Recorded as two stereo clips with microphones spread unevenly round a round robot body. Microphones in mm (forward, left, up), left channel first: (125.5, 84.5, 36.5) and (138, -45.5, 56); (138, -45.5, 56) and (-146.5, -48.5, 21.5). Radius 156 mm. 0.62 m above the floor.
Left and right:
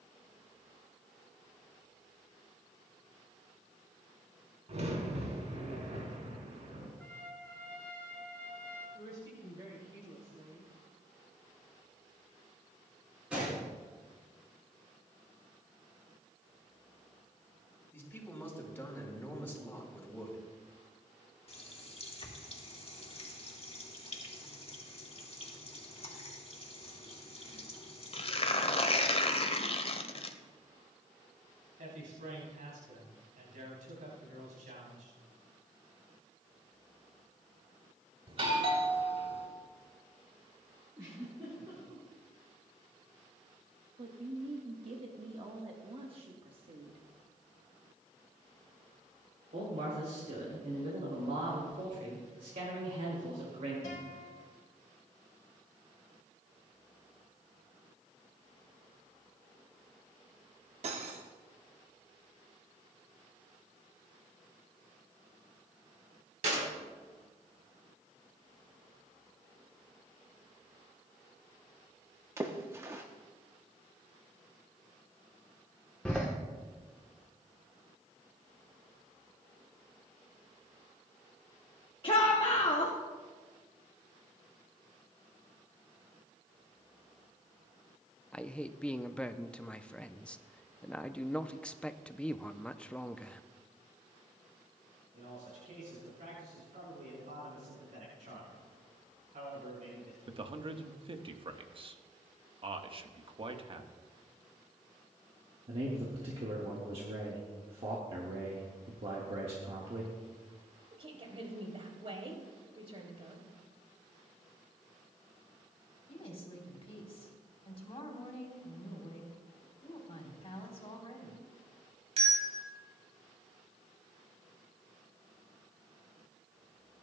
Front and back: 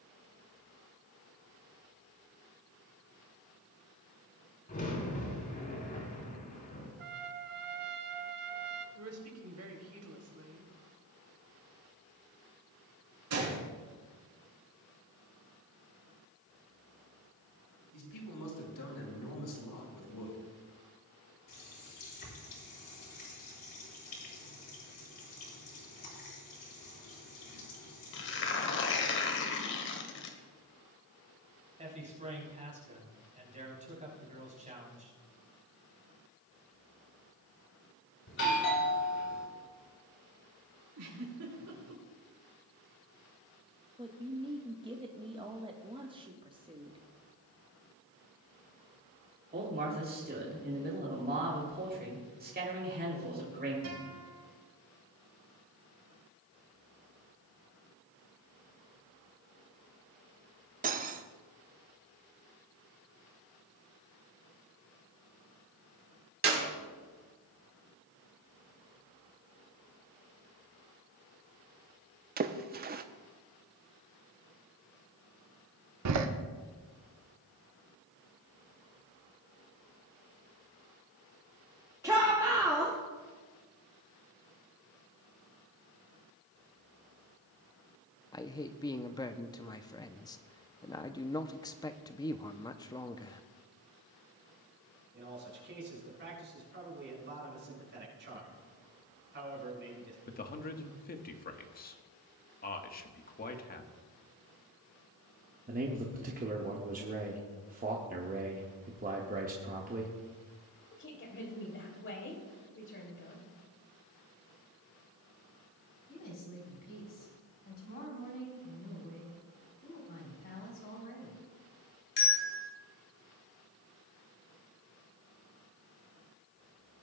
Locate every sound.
4.7 s a crack: 60° right, 4 m
7.0 s a trumpet: 160° left, 0.9 m
8.9 s a woman speaking: 150° right, 2.5 m
13.3 s a gunshot: 170° right, 3.5 m
17.9 s a man speaking: 20° left, 5 m
21.5 s a running tap: 60° left, 3.5 m
28.1 s tearing paper: 55° left, 1.1 m
31.8 s a man speaking: 115° right, 5.5 m
38.3 s a doorbell: 45° right, 3.5 m
41.0 s a giggle: 155° right, 4 m
44.0 s a woman speaking: 120° right, 1.2 m
49.5 s a man speaking: 125° right, 3 m
53.8 s a guitar: 140° left, 4 m
60.8 s cutlery clinking: 125° right, 0.8 m
66.4 s a clap: 140° right, 4 m
72.4 s a splash: 155° right, 0.7 m
76.0 s a door slam: 175° left, 1.0 m
82.0 s a shout: 110° left, 1.4 m
88.3 s a man speaking: 70° left, 0.6 m
95.1 s a man speaking: 130° right, 5.5 m
100.3 s a man speaking: 50° right, 1.2 m
105.7 s a man speaking: 130° right, 1.4 m
110.9 s a woman speaking: 45° right, 4 m
116.1 s a woman speaking: 55° left, 3.5 m
122.2 s a bell: 50° right, 4 m